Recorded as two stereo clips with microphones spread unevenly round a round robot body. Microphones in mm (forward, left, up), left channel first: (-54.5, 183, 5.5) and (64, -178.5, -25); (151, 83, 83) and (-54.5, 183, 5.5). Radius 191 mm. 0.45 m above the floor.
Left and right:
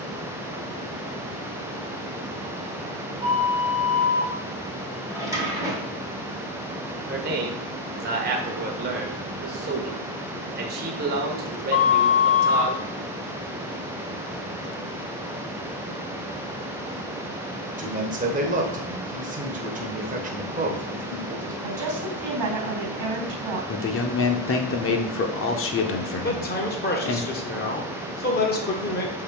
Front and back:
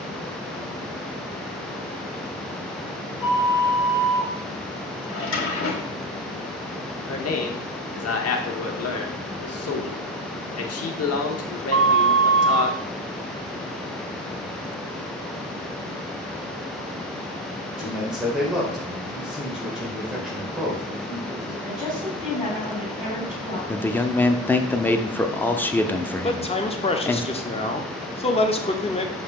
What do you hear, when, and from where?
3.2 s a flute: 155° left, 3 m
5.1 s a drawer: 10° left, 1.8 m
7.1 s a man speaking: 20° right, 1.0 m
11.7 s a flute: 135° left, 0.7 m
17.8 s a man speaking: 135° right, 1.1 m
21.6 s a woman speaking: 110° right, 3.5 m
23.7 s a man speaking: 85° left, 0.8 m
26.2 s a man speaking: 50° left, 1.1 m